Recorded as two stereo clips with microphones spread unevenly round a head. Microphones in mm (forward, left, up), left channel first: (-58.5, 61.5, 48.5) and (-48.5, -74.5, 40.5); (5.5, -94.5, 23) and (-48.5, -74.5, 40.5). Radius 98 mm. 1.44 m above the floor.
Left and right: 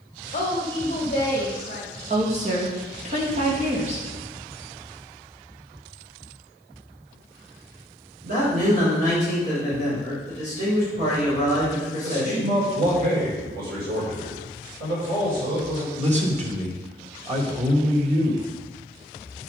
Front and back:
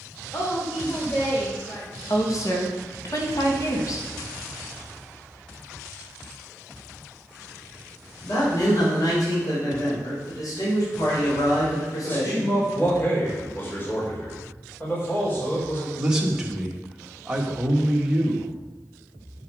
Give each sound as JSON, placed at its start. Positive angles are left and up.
{"t": 0.3, "sound": "a woman speaking", "azimuth_deg": 50, "distance_m": 1.0}
{"t": 2.1, "sound": "a woman speaking", "azimuth_deg": -40, "distance_m": 2.5}
{"t": 8.2, "sound": "a man speaking", "azimuth_deg": -45, "distance_m": 5.5}
{"t": 12.0, "sound": "a man speaking", "azimuth_deg": -80, "distance_m": 5.0}
{"t": 16.0, "sound": "a man speaking", "azimuth_deg": -125, "distance_m": 2.5}